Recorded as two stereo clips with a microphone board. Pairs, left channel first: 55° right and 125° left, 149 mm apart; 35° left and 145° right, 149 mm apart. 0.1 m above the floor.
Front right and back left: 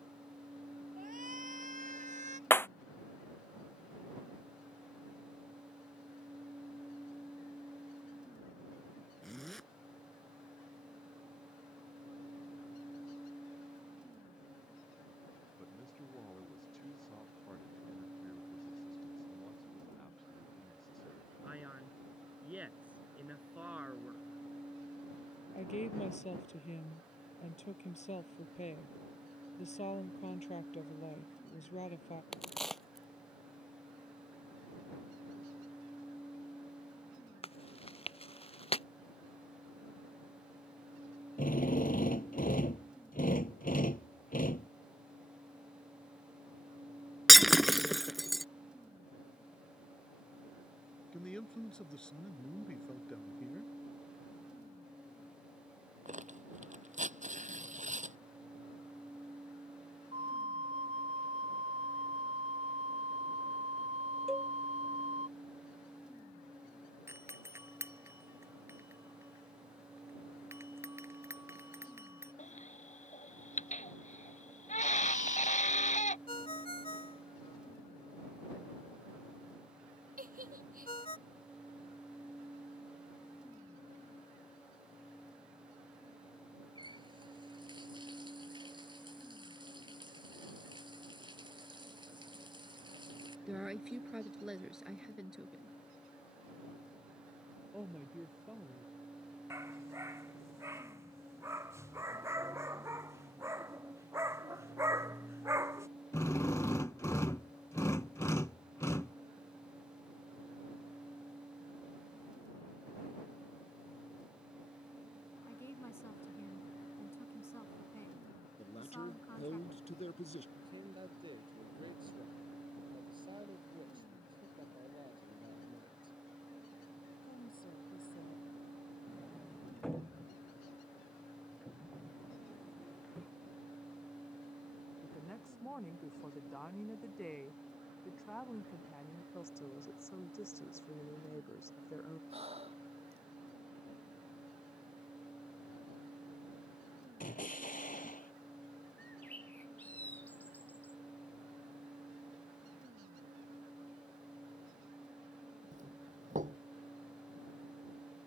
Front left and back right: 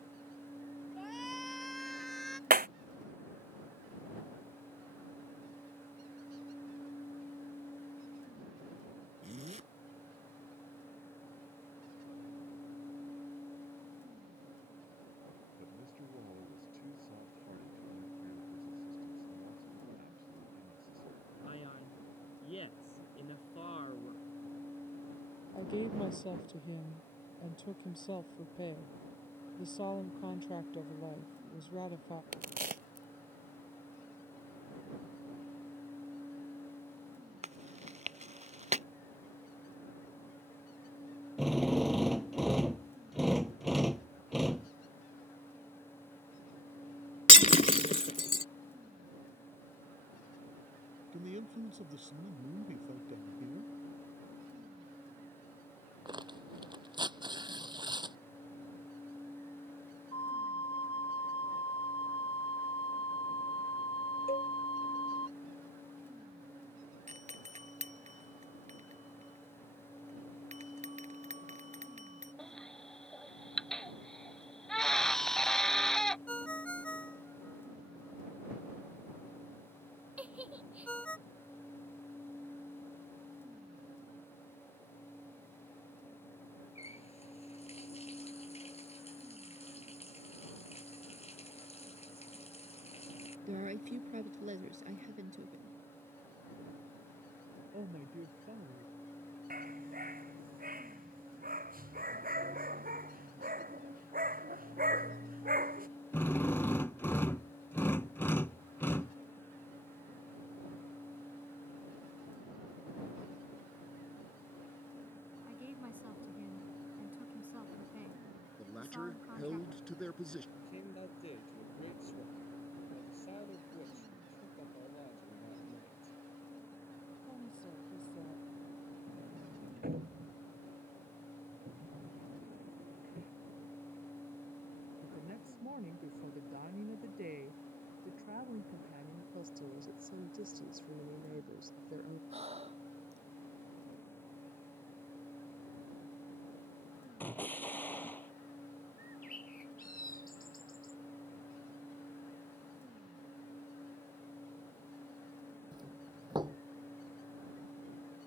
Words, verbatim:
Yes, in a far world. I gave myself to him and took himself for pay. The solemn contract of life was ratified. Can the influence of the sun and moon be felt down here? There are a few private letters I haven't opened. Oh, my dear father. I gave myself to him and took himself for pay. The latter held to their position. Came that day to a great swamp, by the side of which we took up our lodging that night. Come, sir, he said. But the next morning, before the dawning of the day, the traveling companion Costa was at some distance from any neighbors of their own.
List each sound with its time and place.
1.0 s a shout: 125° left; by 2.4 s 120° left
2.5 s breaking glass: 130° right
9.2 s a zipper: 145° right
15.6 s a man speaking: 145° right
21.4 s a man speaking: 50° left
25.5 s a woman speaking: 20° right
32.3 s a crack: 145° right
37.4 s chewing: 105° right
41.4 s a drill: 55° right
47.3 s breaking glass: 35° left
51.1 s a man speaking: 140° right
56.0 s tearing paper: 155° left
60.1 s a flute: 85° left
64.3 s a cowbell: 35° left
67.1 s a doorbell: 165° right
72.4 s a baby crying: 50° right
76.3 s a ringtone: 45° right
80.2 s a giggle: 135° left
86.8 s a running tap: 70° left
93.5 s a woman speaking: 150° right
97.7 s a man speaking: 150° right
99.5 s a dog barking: 165° right
106.1 s a drill: 20° right
115.5 s a woman speaking: 90° right
118.6 s a man speaking: 50° right
120.6 s a man speaking: 75° left
127.2 s a woman speaking: 50° right
129.1 s a sliding door: 140° right
135.0 s a woman speaking: 140° right
139.3 s a woman speaking: 130° right
142.3 s breathing: 170° left
147.2 s an explosion: 45° right
149.0 s a bird: 25° left
155.7 s a doorbell: 155° left